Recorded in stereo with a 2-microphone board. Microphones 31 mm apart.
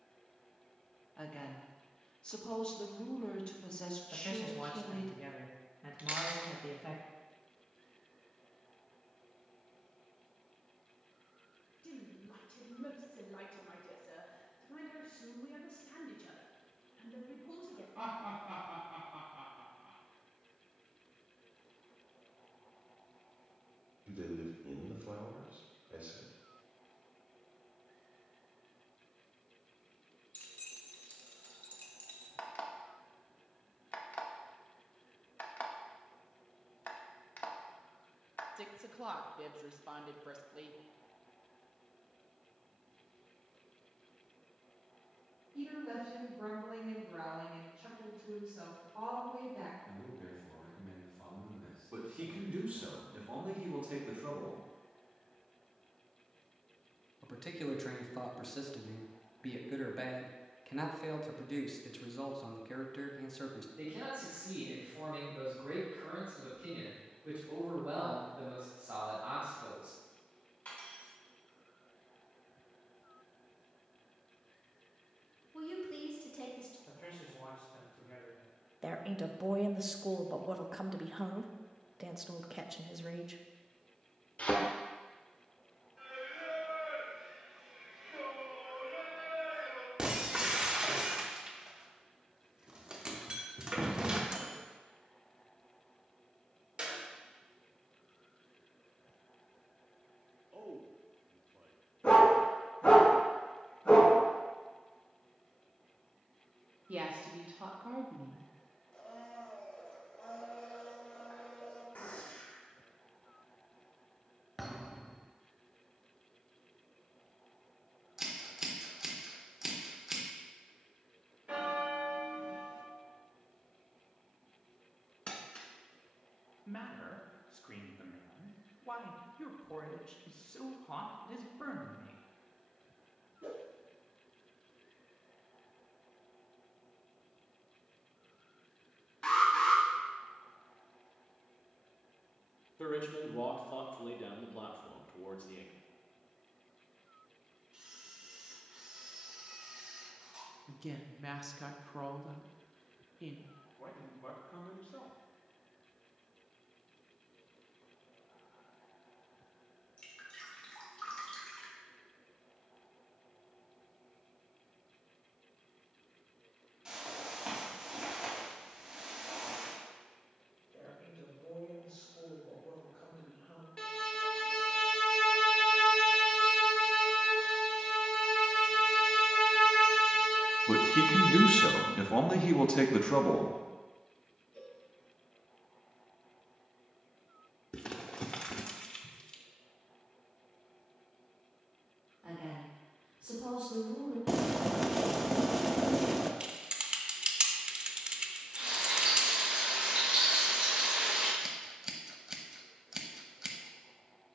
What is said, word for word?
Again, suppose the ruler to possess The fishes watched them Chilid. together, and marveled at the effect. Delighted, most delighted, my dear sir, to find how soon we understand each other, and then report again. Do they live in the flowers? I said. Six o'clock, Bibbs responded briskly. Peter left him grumbling and growling and chuckled to himself all the way back. I will therefore recommend the following list. But he can do so, if only he will take the trouble. A particular train of thought persisted in, be it good or bad, cannot fail to produce its results on the character and circumstances. They cannot succeed in forming those great currents of opinion which overwhelm the most solid obstacles. Will you please to take this? The fishes watched them together. There ain't a boy in the school but what'll come to be hung, danced old Ketch in his rage. He asked to be taught gardening. Matter? Screamed the man. Why, your porridge is so hot it is burning me. Sir Richmond walked thoughtfully down the platform towards the ink. Again, Mascot crawled out. In. Why didn't Buck come himself? There ain't a boy in the school but what'll come to be hung. But he can do so, if only he will take the trouble. Again, suppose the ruler...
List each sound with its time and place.
1.2 s a woman speaking: 35° left (ahead or behind), 1.0 m
4.1 s a man speaking: 20° left (ahead or behind), 1.3 m
6.0 s a camera shutter: 60° right (ahead or behind), 0.8 m
11.8 s a woman speaking: 55° left (ahead or behind), 1.5 m
17.9 s laughter: 40° right (ahead or behind), 1.7 m
24.1 s a man speaking: 75° right (ahead or behind), 1.6 m
30.3 s keys jangling: 70° left (ahead or behind), 0.8 m
32.4 s an alarm clock: 85° left, 0.7 m
38.6 s a woman speaking: 30° right (ahead or behind), 0.7 m
45.5 s a woman speaking: 30° right (ahead or behind), 3 m
49.9 s a man speaking: 40° left (ahead or behind), 1.5 m
51.9 s a man speaking: 60° right (ahead or behind), 1.2 m
57.2 s a man speaking: 10° left (ahead or behind), 0.8 m
63.8 s a man speaking: 70° right (ahead or behind), 2 m
70.7 s cutlery clinking: 70° left (ahead or behind), 1.2 m
75.5 s a woman speaking: 40° left (ahead or behind), 1.7 m
76.9 s a man speaking: 60° left (ahead or behind), 1.3 m
78.8 s a woman speaking: 10° right (ahead or behind), 0.6 m
84.4 s a thud: 60° left (ahead or behind), 1.4 m
86.0 s singing: 5° right (ahead or behind), 1.6 m
90.0 s breaking glass: 30° right (ahead or behind), 0.9 m
94.3 s a microwave: 25° right (ahead or behind), 0.6 m
96.8 s a clap: 40° right (ahead or behind), 1.6 m
100.5 s a man speaking: 55° right (ahead or behind), 0.9 m
102.0 s a dog barking: 50° left (ahead or behind), 2.5 m
106.9 s a woman speaking: 55° right (ahead or behind), 0.9 m
108.9 s a blender: 45° left (ahead or behind), 1.3 m
112.0 s a gunshot: 70° left (ahead or behind), 0.9 m
114.6 s a thud: centre (ahead or behind), 0.9 m
118.2 s scissors: 15° right (ahead or behind), 1.2 m
121.5 s a bell: 50° right (ahead or behind), 0.8 m
125.3 s crumpling: 45° left (ahead or behind), 1.2 m
126.7 s a man speaking: 25° left (ahead or behind), 0.8 m
133.4 s a whoosh: 85° right, 2.5 m
139.2 s an alarm: 40° left (ahead or behind), 1.4 m
142.8 s a man speaking: 55° left (ahead or behind), 1.0 m
147.7 s a camera shutter: 30° right (ahead or behind), 1.3 m
150.7 s a woman speaking: 10° right (ahead or behind), 0.5 m
153.8 s a man speaking: 60° left (ahead or behind), 1.5 m
160.0 s dripping: 40° left (ahead or behind), 1.6 m
166.8 s a whoosh: 25° right (ahead or behind), 1.8 m
170.7 s a woman speaking: 45° left (ahead or behind), 2 m
173.8 s a violin: 25° left (ahead or behind), 0.8 m
180.7 s a man speaking: 35° left (ahead or behind), 0.6 m
184.5 s a cowbell: 45° left (ahead or behind), 2.5 m
187.7 s crumpling: 35° left (ahead or behind), 0.6 m
192.2 s a woman speaking: 50° right (ahead or behind), 1.5 m
194.3 s boiling: 5° right (ahead or behind), 0.5 m
196.4 s typing on a keyboard: 35° right (ahead or behind), 0.6 m
198.6 s frying: 45° right (ahead or behind), 3 m
201.4 s scissors: 15° right (ahead or behind), 0.8 m